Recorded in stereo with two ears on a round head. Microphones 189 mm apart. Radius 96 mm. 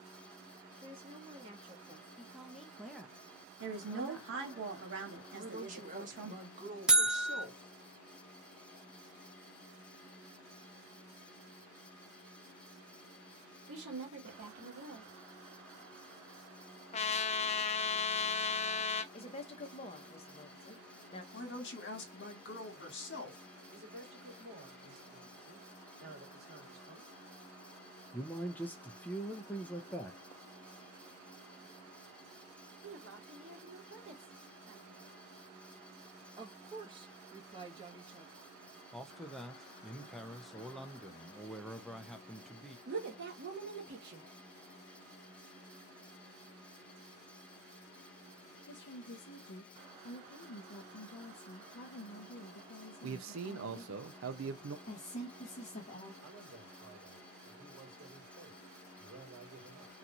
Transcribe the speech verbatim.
There is no more natural place. He called me Clara. There is no high wall around it as the vision flows from my girl herself. We shall never get back in the world. Is it best to cook more, Miss Lindsay? Now, why don't you ask my girl herself? Is it best to cook more, Miss Lindsay? Now that it's not responsible. You mind just a few little things like that? We have lots of years in the planets. Of course, replied Johnny Chuck. After that, in Paris or London or wherever I happen to be. Look at that woman in the picture. We have seen also how the abno- the synthesis of all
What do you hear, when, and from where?
0.8 s a woman speaking: 25° right (ahead or behind), 1.0 m
2.2 s a woman speaking: centre (ahead or behind), 0.7 m
3.6 s a woman speaking: 60° right (ahead or behind), 1.5 m
5.3 s a woman speaking: 40° right (ahead or behind), 1.5 m
6.9 s a buzzer: 5° right (ahead or behind), 0.7 m
13.7 s a woman speaking: 80° right, 2 m
16.9 s a trumpet: 30° left (ahead or behind), 0.5 m
19.1 s a woman speaking: 30° left (ahead or behind), 0.8 m
21.3 s a woman speaking: 60° left (ahead or behind), 1.5 m
23.7 s a woman speaking: 50° right (ahead or behind), 2.5 m
28.1 s a man speaking: 10° left (ahead or behind), 0.6 m
32.8 s a woman speaking: 65° right (ahead or behind), 2 m
36.4 s a woman speaking: 25° right (ahead or behind), 1.1 m
38.9 s a man speaking: centre (ahead or behind), 0.6 m
42.9 s a woman speaking: 55° right (ahead or behind), 1.1 m
48.6 s a woman speaking: 55° left (ahead or behind), 0.6 m
53.0 s a man speaking: 65° right (ahead or behind), 0.5 m
54.9 s a woman speaking: 35° left (ahead or behind), 1.3 m
56.2 s a man speaking: 65° right (ahead or behind), 2.5 m